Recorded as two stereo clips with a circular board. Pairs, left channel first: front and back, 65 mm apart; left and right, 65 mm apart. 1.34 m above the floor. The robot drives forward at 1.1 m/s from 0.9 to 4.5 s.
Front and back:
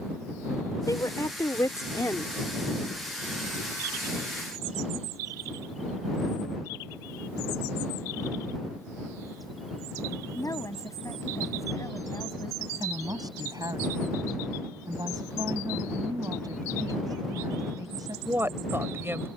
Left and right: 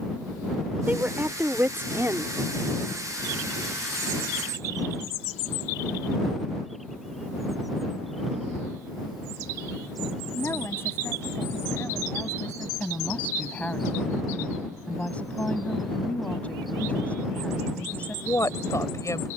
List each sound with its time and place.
0.9 s a woman speaking: 30° right; by 2.3 s 40° right
10.3 s a woman speaking: 35° left
12.8 s a woman speaking: 160° left
18.3 s a woman speaking: 125° left